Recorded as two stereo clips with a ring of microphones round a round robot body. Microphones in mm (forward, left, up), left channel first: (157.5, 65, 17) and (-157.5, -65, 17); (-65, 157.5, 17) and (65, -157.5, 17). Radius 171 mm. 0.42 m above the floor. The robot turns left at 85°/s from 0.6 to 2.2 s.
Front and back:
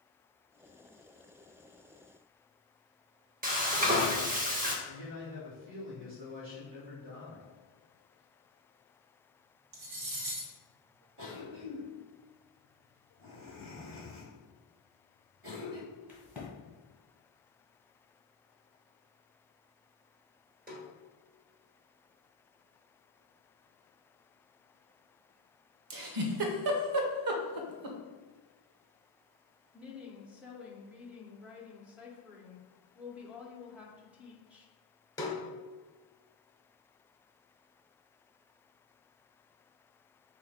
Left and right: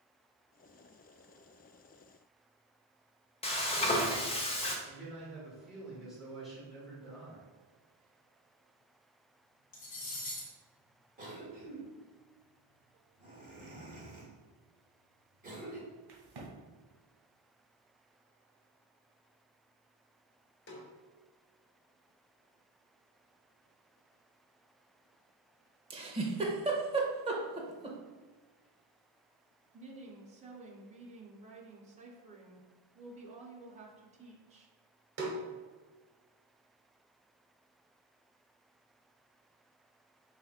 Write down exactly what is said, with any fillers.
Again, I have a feeling as though I should never die. Knitting, sewing, reading, writing, ciphering will be all you will have to teach.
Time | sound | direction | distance
3.4 | frying | 165° left | 0.7 m
4.8 | a man speaking | 155° right | 1.5 m
9.7 | cutlery clinking | straight behind | 1.0 m
11.2 | a cough | 125° right | 1.9 m
16.1 | a crack | 75° right | 2 m
20.7 | a snare drum | 145° left | 1.5 m
25.9 | a giggle | 140° right | 0.7 m
29.7 | a woman speaking | 80° right | 0.8 m
35.2 | a snare drum | 50° right | 1.4 m